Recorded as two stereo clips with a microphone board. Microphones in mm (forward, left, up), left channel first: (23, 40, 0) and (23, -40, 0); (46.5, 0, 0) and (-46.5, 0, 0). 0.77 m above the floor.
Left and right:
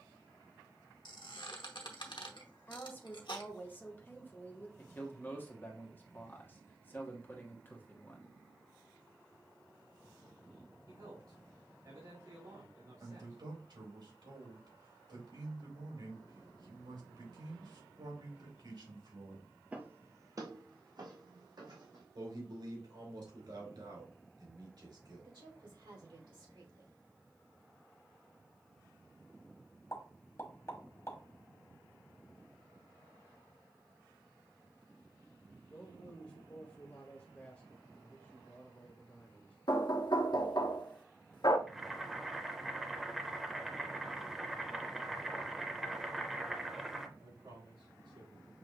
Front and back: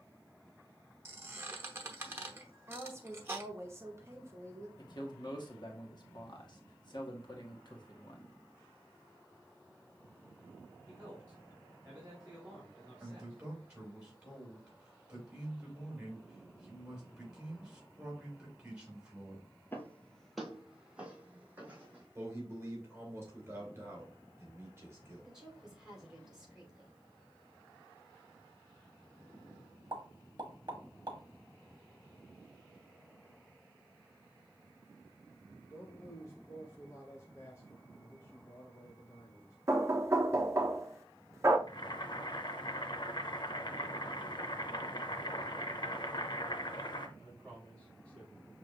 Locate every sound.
1.1 s a squeak: 115° left, 0.9 m
2.7 s a woman speaking: 140° left, 0.8 m
4.8 s a man speaking: 30° left, 1.2 m
10.8 s a man speaking: 110° right, 2 m
13.0 s a man speaking: 100° right, 2.5 m
19.7 s footsteps: 35° right, 0.8 m; by 22.0 s 110° right, 2 m
22.1 s a man speaking: 115° right, 2.5 m
25.2 s a woman speaking: 100° right, 2.5 m
29.9 s a pop: 140° left, 1.0 m
35.7 s a man speaking: 30° left, 0.8 m
39.7 s knocking: 120° left, 0.6 m
41.7 s boiling: straight ahead, 0.6 m
47.2 s a man speaking: 75° right, 3 m